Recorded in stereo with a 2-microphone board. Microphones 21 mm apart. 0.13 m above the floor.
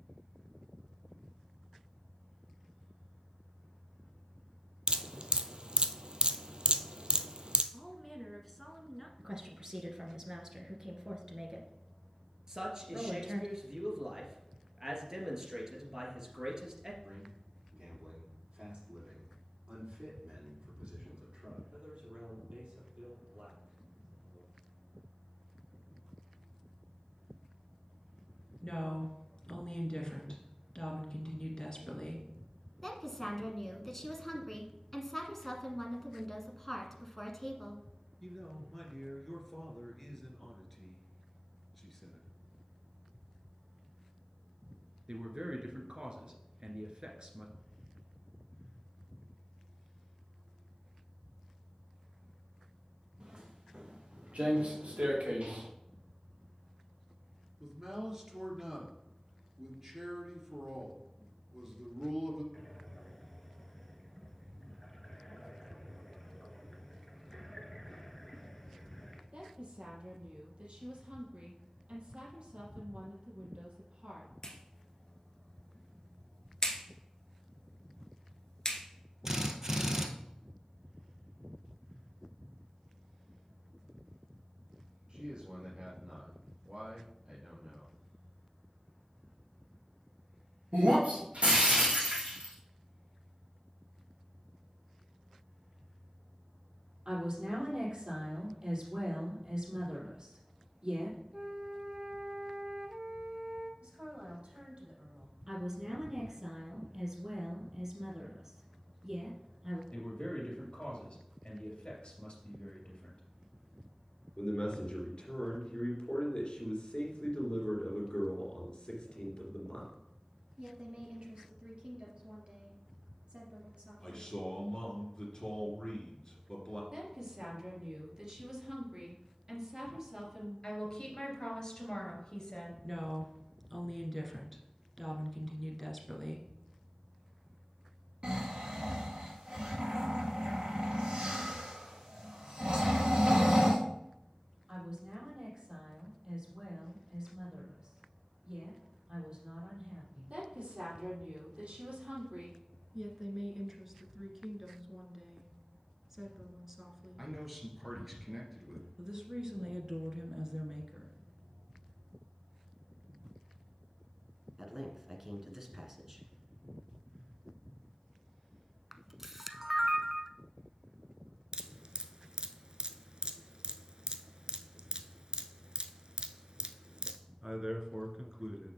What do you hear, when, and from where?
4.9 s dripping: 50° right (ahead or behind), 0.6 m
7.7 s a woman speaking: 5° right (ahead or behind), 1.7 m
9.2 s a woman speaking: 35° right (ahead or behind), 1.8 m
12.5 s a man speaking: 30° right (ahead or behind), 2 m
17.0 s a man speaking: 70° right (ahead or behind), 4.5 m
21.7 s a man speaking: 70° right (ahead or behind), 3.5 m
28.6 s a woman speaking: 35° left (ahead or behind), 2 m
32.8 s a woman speaking: 5° left (ahead or behind), 1.2 m
38.2 s a man speaking: 5° left (ahead or behind), 2.5 m
45.1 s a man speaking: 50° right (ahead or behind), 1.6 m
53.2 s footsteps: 50° right (ahead or behind), 3 m; by 55.7 s 80° right, 3 m
57.6 s a man speaking: 20° right (ahead or behind), 2.5 m
62.5 s breathing: 5° left (ahead or behind), 1.2 m
69.3 s a woman speaking: 60° right (ahead or behind), 4 m
74.4 s a clap: 30° left (ahead or behind), 1.6 m
79.2 s a drill: 25° right (ahead or behind), 1.2 m
85.1 s a man speaking: 40° right (ahead or behind), 3 m
90.7 s breaking glass: 75° right (ahead or behind), 3.5 m
97.0 s a woman speaking: 40° right (ahead or behind), 4 m
101.3 s a flute: 35° right (ahead or behind), 1.0 m
103.8 s a woman speaking: 70° right (ahead or behind), 5 m
105.5 s a woman speaking: 20° right (ahead or behind), 3 m
109.9 s a man speaking: 50° left (ahead or behind), 2.5 m
114.4 s a man speaking: 50° left (ahead or behind), 2.5 m
120.6 s a woman speaking: 55° right (ahead or behind), 3 m
124.0 s a man speaking: 35° left (ahead or behind), 2.5 m
126.9 s a woman speaking: 35° right (ahead or behind), 3 m
130.6 s a woman speaking: 30° left (ahead or behind), 2.5 m
132.8 s a woman speaking: centre (ahead or behind), 1.5 m
138.2 s snoring: 55° right (ahead or behind), 3.5 m
144.7 s a woman speaking: 45° right (ahead or behind), 4.5 m
150.3 s a woman speaking: 75° right (ahead or behind), 3.5 m
152.9 s a woman speaking: 20° right (ahead or behind), 1.4 m
157.2 s a man speaking: 5° right (ahead or behind), 2 m
159.0 s a woman speaking: 30° right (ahead or behind), 1.5 m
164.6 s a man speaking: 20° right (ahead or behind), 1.5 m
168.9 s a camera shutter: 20° right (ahead or behind), 0.6 m
171.5 s dripping: 50° right (ahead or behind), 0.6 m
177.4 s a man speaking: 35° right (ahead or behind), 1.4 m